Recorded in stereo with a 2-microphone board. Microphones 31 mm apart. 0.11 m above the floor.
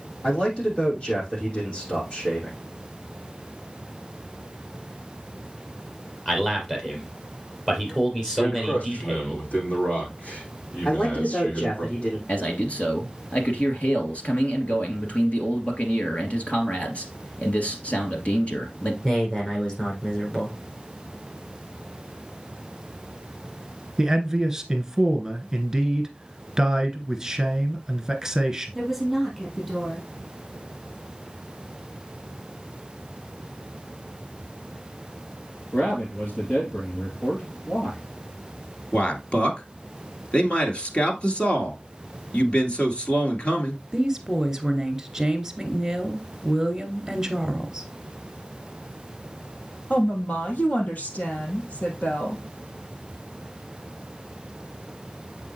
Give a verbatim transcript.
I liked it about Jeff that he didn't stop shaving. I laughed at him, but he told me so many details. Within the rock. I liked it about Jeff that he didn't. As I did so, I could hear hails coming and going between the old buccaneer and his comrades, and this sound of danger. But nay, then I was not miserable. The envious informer, indeed, died with shame and vexation. There was a knock at the door. Rabbit was the dead brain report. Why? Why, Buck? They might have scalped us all. You've been so slow in coming. These boys were named James McNeil, William, and Charles. Oh, Mama, you understand, said Belle.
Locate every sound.
0.2 s a man speaking: 30° left (ahead or behind), 5.5 m
6.2 s a man speaking: 15° left (ahead or behind), 3 m
8.4 s a man speaking: 45° left (ahead or behind), 4.5 m
10.8 s a man speaking: 30° left (ahead or behind), 5.5 m
12.3 s a man speaking: 45° left (ahead or behind), 2 m
19.0 s a man speaking: 20° left (ahead or behind), 4 m
24.0 s a man speaking: 20° right (ahead or behind), 1.2 m
28.8 s a woman speaking: 5° right (ahead or behind), 3 m
35.7 s a man speaking: 50° left (ahead or behind), 2.5 m
38.9 s a man speaking: 40° left (ahead or behind), 1.7 m
43.9 s a woman speaking: 10° right (ahead or behind), 1.4 m
49.9 s a woman speaking: 55° left (ahead or behind), 3.5 m